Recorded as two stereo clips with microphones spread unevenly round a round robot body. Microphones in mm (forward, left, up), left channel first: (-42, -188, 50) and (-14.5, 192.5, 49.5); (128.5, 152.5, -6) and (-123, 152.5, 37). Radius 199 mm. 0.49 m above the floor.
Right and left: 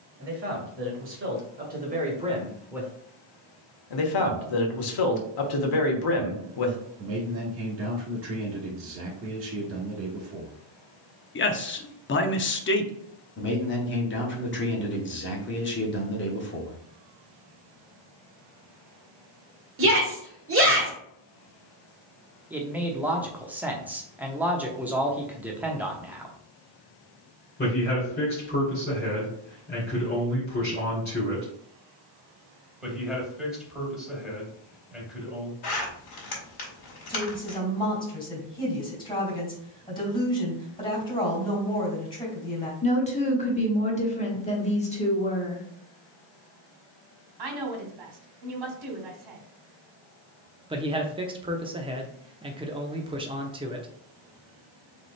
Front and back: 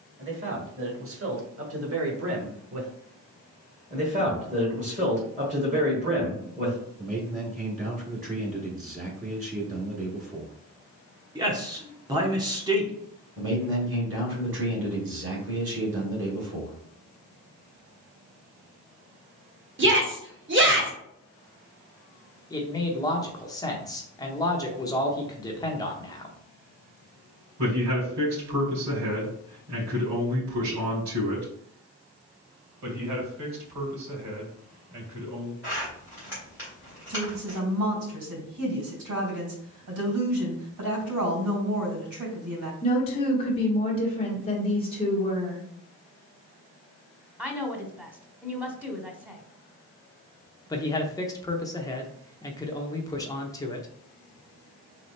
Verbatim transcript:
And they found that it was filled up to the very brim with... And they found that it was filled up to the very brim with... The maiden then came down from the tree and did exactly as she had done the day before. Yes, by mistake. The maiden then came down from the tree and did exactly as she had done the day before. Yes! Yes! It made logical sense, and logic was all he could depend on now. But he had a fixed purpose ahead and could only push on to it. But he had a fixed purpose ahead and could only... This is a monstrous and hideous extravagance, a delusion, but after all, no more than a trick of the imagination. No two could be more different than these two were. I know what is best, and you must do as I say. But he had a fixed purpose ahead and could only push on to it.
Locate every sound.
0.2 s a man speaking: 135° left, 2 m; by 2.9 s 175° left, 1.3 m
3.9 s a man speaking: 110° right, 1.3 m
7.0 s a man speaking: 120° left, 1.4 m
11.3 s a man speaking: 100° right, 0.7 m
13.4 s a man speaking: 145° right, 1.6 m
19.8 s a shout: 140° left, 1.9 m
22.5 s a man speaking: 5° left, 0.9 m
27.6 s a man speaking: 155° right, 2.5 m
32.8 s a man speaking: 175° left, 2.5 m
35.6 s a zipper: 90° right, 1.9 m
37.1 s a woman speaking: 170° right, 3 m
42.8 s a woman speaking: 35° right, 1.3 m
47.4 s a woman speaking: 90° left, 1.4 m
50.7 s a man speaking: 25° left, 0.7 m